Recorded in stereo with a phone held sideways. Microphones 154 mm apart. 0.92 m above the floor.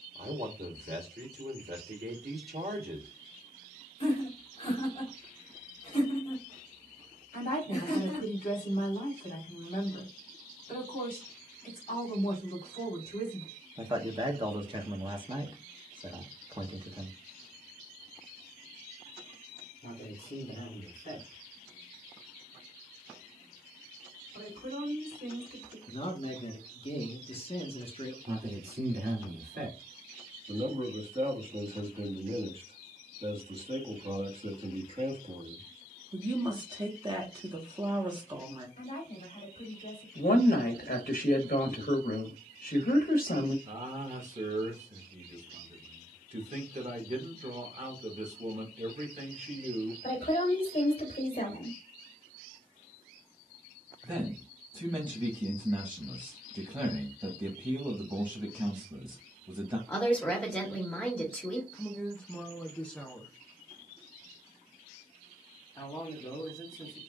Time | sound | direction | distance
0.1 | a man speaking | 70° right (ahead or behind) | 1.9 m
4.0 | laughter | 40° left (ahead or behind) | 3 m
7.3 | a woman speaking | 65° left (ahead or behind) | 2.5 m
13.8 | a man speaking | 30° right (ahead or behind) | 0.8 m
19.8 | a man speaking | 70° left (ahead or behind) | 3 m
24.4 | a woman speaking | 75° right (ahead or behind) | 2 m
25.9 | a man speaking | 40° left (ahead or behind) | 1.1 m
28.3 | a man speaking | 70° right (ahead or behind) | 2 m
30.5 | a man speaking | 35° right (ahead or behind) | 1.2 m
36.1 | a woman speaking | 30° right (ahead or behind) | 1.0 m
38.8 | a woman speaking | 55° left (ahead or behind) | 3.5 m
40.1 | a woman speaking | 65° left (ahead or behind) | 1.3 m
43.6 | a man speaking | 45° right (ahead or behind) | 1.0 m
50.0 | a woman speaking | 50° left (ahead or behind) | 3 m
54.0 | a man speaking | 25° right (ahead or behind) | 1.0 m
59.9 | a woman speaking | 10° left (ahead or behind) | 1.6 m
61.7 | a man speaking | 5° left (ahead or behind) | 0.8 m
65.8 | a man speaking | 25° left (ahead or behind) | 1.4 m